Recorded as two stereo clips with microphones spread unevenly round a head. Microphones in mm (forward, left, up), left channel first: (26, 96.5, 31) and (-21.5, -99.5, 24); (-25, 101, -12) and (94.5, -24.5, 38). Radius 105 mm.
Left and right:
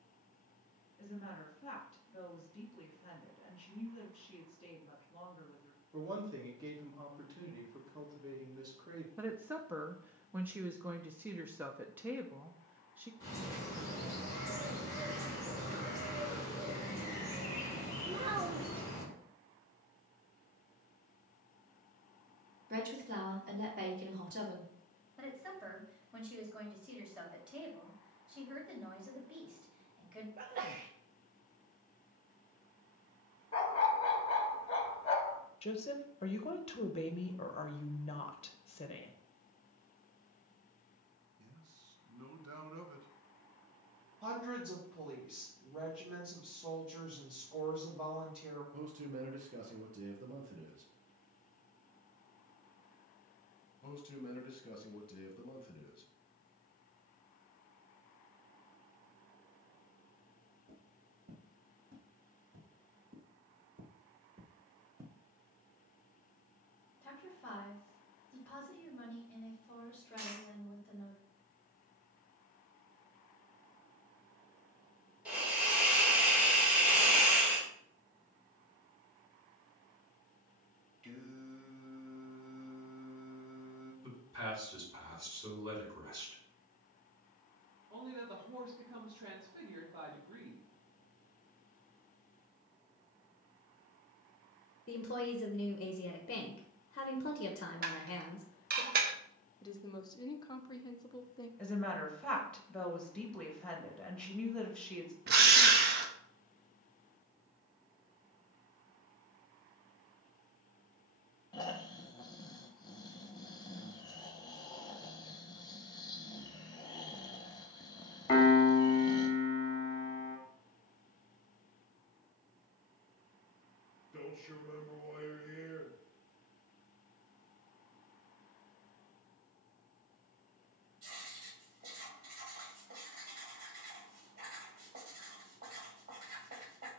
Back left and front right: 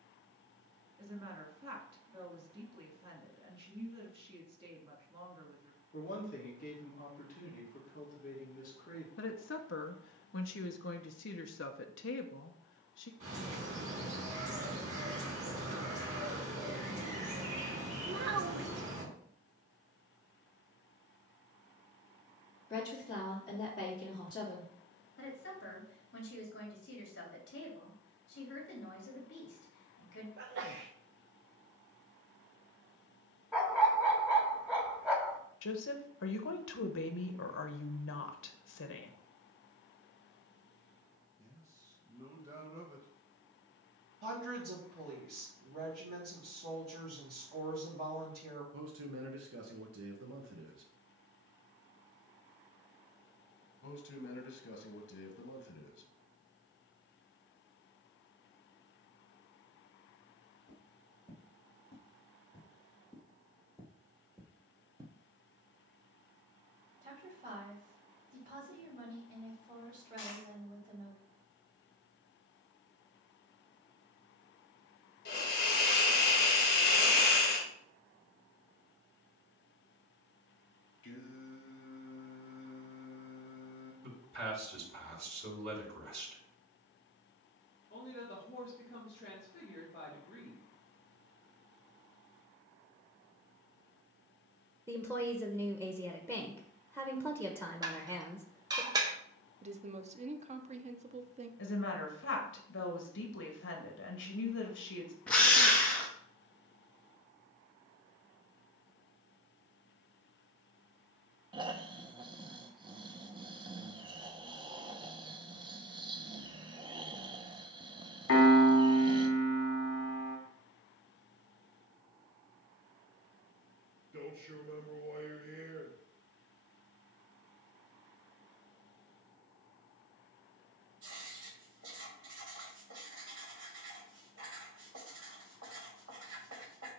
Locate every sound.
1.0 s a woman speaking: 15° left, 2.5 m
5.9 s a man speaking: 175° right, 1.5 m
9.2 s a woman speaking: 175° left, 0.5 m
13.2 s a bird: straight ahead, 3 m
18.1 s a child speaking: 40° right, 0.9 m
22.7 s a woman speaking: 155° right, 2.5 m
25.2 s a woman speaking: 170° left, 2.5 m
30.4 s a sneeze: 75° right, 0.6 m
33.5 s a dog barking: 20° left, 1.2 m
35.6 s a woman speaking: 135° left, 0.9 m
41.4 s a man speaking: 120° right, 1.1 m
44.2 s a woman speaking: 20° right, 2 m
48.7 s a man speaking: 50° right, 1.0 m
53.8 s a man speaking: 140° left, 1.2 m
60.7 s footsteps: 155° right, 3.5 m; by 65.1 s 30° right, 1.7 m
67.0 s a woman speaking: 5° right, 2.5 m
70.2 s a dropped coin: 150° right, 3 m
75.2 s a hiss: 175° left, 2.0 m
81.0 s singing: 165° left, 2 m
84.0 s a man speaking: 30° right, 3.5 m
87.9 s a woman speaking: 165° right, 2.5 m
94.9 s a woman speaking: 25° left, 1.0 m
97.8 s dishes clattering: 80° right, 0.7 m
99.6 s a woman speaking: 5° left, 0.8 m
101.6 s a woman speaking: 160° left, 1.6 m
105.3 s a drill: 125° right, 0.8 m
111.5 s snoring: 5° left, 0.6 m
118.3 s a piano: 140° left, 1.4 m
124.1 s a man speaking: 15° right, 1.4 m
131.0 s writing: 55° right, 2 m